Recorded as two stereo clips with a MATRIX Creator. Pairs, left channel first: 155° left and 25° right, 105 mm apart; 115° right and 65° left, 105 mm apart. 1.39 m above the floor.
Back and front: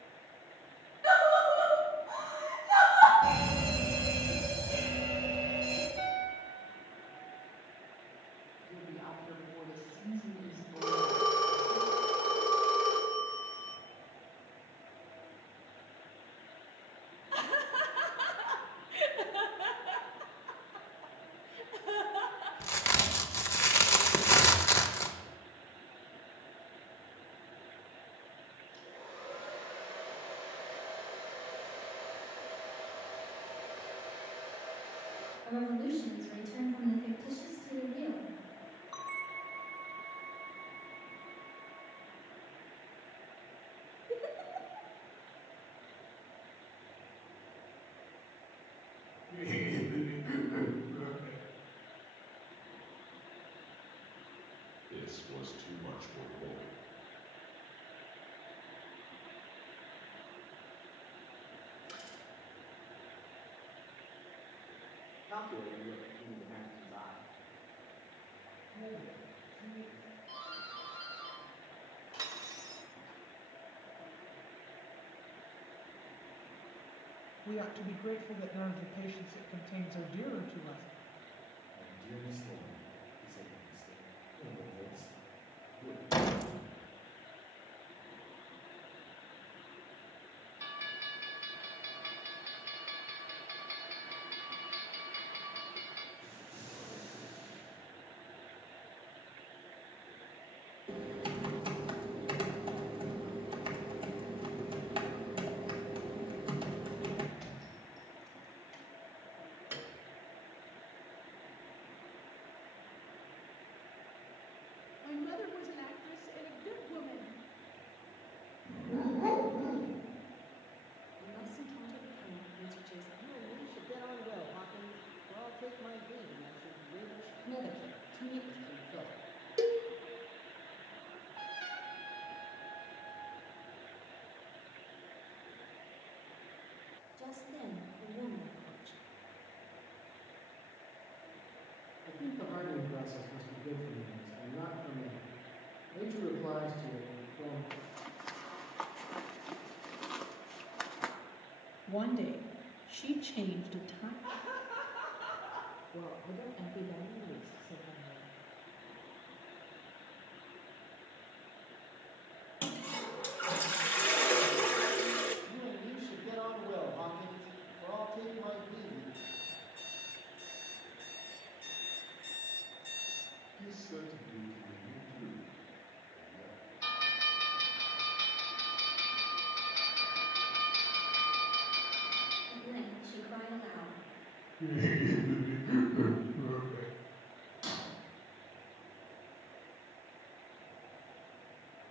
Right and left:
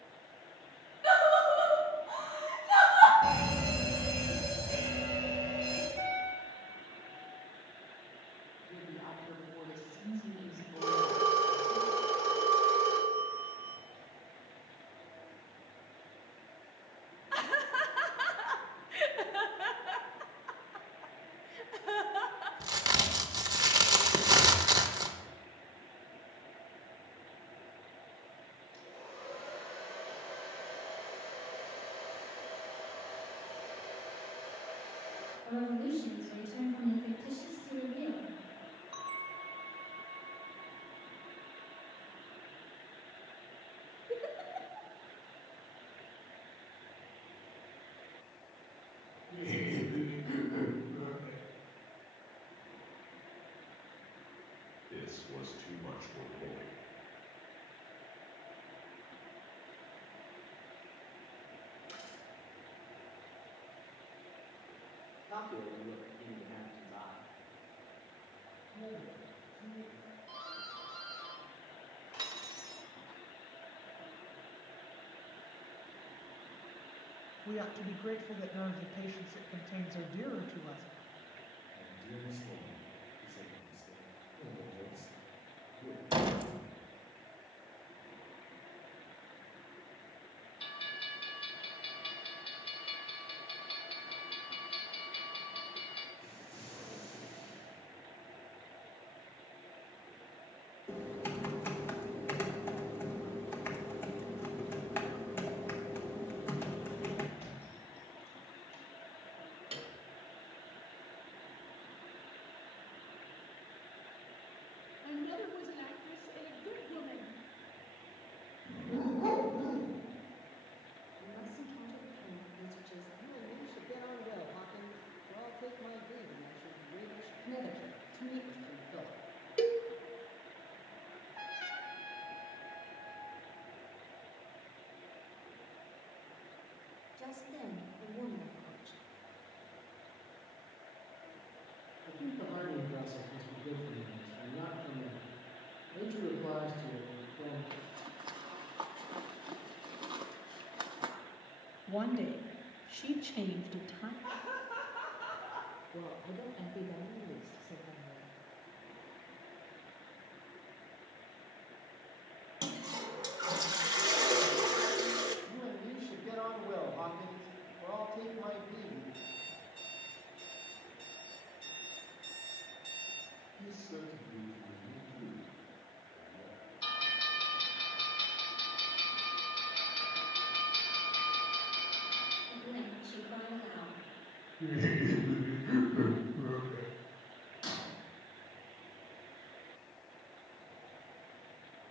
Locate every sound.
1.0 s a scream: 75° right, 1.8 m
3.2 s a fire alarm: 70° right, 2.5 m
6.0 s a piano: 60° right, 2.5 m
8.6 s a woman speaking: 95° right, 3.5 m
10.8 s a phone ringing: 105° right, 3.5 m
17.3 s laughter: 25° right, 1.1 m
22.6 s a crack: 100° left, 0.7 m
28.7 s a hair dryer: 90° right, 4.5 m
35.5 s a woman speaking: 105° right, 3.5 m
38.9 s a bell: 65° left, 1.0 m
44.1 s a giggle: 5° right, 0.8 m
49.3 s laughter: 135° right, 3 m
54.9 s a man speaking: 50° right, 3 m
61.9 s a dropped coin: 105° right, 3.5 m
65.3 s a man speaking: 100° right, 3.5 m
68.7 s a man speaking: 40° right, 1.7 m
70.3 s a doorbell: 40° right, 4.5 m
72.2 s cutlery clinking: 25° left, 1.0 m
77.5 s a woman speaking: 170° right, 0.9 m
81.7 s a man speaking: 100° right, 3 m
86.1 s a door slam: 105° left, 0.8 m
90.6 s a bell: 85° right, 0.9 m
96.2 s an explosion: 85° right, 4 m
100.9 s typing on a keyboard: 45° right, 0.9 m
107.4 s a thud: 110° right, 3.5 m
109.7 s a piano: 45° left, 0.7 m
115.0 s a woman speaking: 140° right, 1.2 m
118.7 s a dog barking: 90° right, 2.5 m
121.2 s a woman speaking: 110° right, 2 m
123.2 s a man speaking: 95° right, 0.7 m
127.4 s a man speaking: 155° right, 1.8 m
129.6 s a cowbell: 40° right, 0.5 m
131.1 s a trumpet: 10° right, 1.3 m
137.2 s a woman speaking: 30° right, 1.4 m
142.1 s a man speaking: 140° right, 3 m
147.7 s a zipper: 70° left, 0.5 m
151.9 s a woman speaking: 175° left, 0.8 m
154.2 s laughter: 60° right, 4 m
155.9 s a woman speaking: 165° right, 0.8 m
162.6 s a toilet flushing: 95° left, 0.8 m
165.5 s a man speaking: 35° right, 2.5 m
169.1 s an alarm clock: 90° right, 2 m
173.6 s a man speaking: 120° right, 3 m
176.8 s a bell: 145° right, 3 m
182.5 s a woman speaking: 90° right, 3 m
184.6 s laughter: 170° right, 1.0 m
187.6 s breaking glass: 70° right, 3.5 m